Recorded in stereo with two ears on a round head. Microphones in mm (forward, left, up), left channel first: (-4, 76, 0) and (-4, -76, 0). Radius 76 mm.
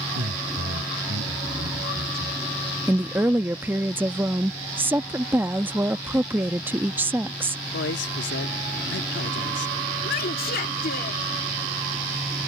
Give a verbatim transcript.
In the earlier periods of Rome, separate baths were appropriated to each sex. Boys, he said, I apologize. Rejected!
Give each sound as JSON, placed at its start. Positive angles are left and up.
{"t": 0.1, "sound": "a man speaking", "side_deg": -70}
{"t": 2.9, "sound": "a woman speaking", "side_deg": -10}
{"t": 7.7, "sound": "a man speaking", "side_deg": 65}
{"t": 10.1, "sound": "a woman speaking", "side_deg": 55}